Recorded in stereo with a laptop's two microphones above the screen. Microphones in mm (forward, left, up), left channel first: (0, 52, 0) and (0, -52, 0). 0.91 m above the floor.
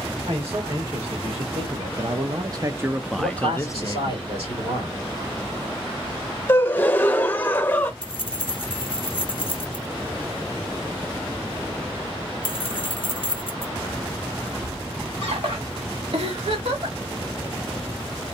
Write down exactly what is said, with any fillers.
Hey, so interesting. You should think of it, but I will not expect your reply till this day. What class of society does he belong?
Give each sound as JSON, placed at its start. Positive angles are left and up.
{"t": 0.3, "sound": "a man speaking", "side_deg": -75, "distance_m": 1.8}
{"t": 3.2, "sound": "a man speaking", "side_deg": -75, "distance_m": 3.5}
{"t": 6.5, "sound": "a gasp", "side_deg": 20, "distance_m": 0.8}
{"t": 8.0, "sound": "keys jangling", "side_deg": 55, "distance_m": 0.6}
{"t": 14.6, "sound": "a squeak", "side_deg": -70, "distance_m": 3.5}
{"t": 16.1, "sound": "a giggle", "side_deg": -65, "distance_m": 2.0}